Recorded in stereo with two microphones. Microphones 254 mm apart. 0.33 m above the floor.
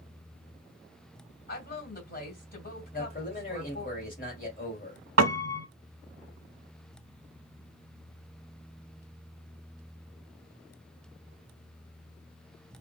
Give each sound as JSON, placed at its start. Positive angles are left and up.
{"t": 1.5, "sound": "a woman speaking", "side_deg": 40, "distance_m": 2.0}
{"t": 2.9, "sound": "a man speaking", "side_deg": 35, "distance_m": 1.9}
{"t": 5.2, "sound": "a piano", "side_deg": -80, "distance_m": 0.6}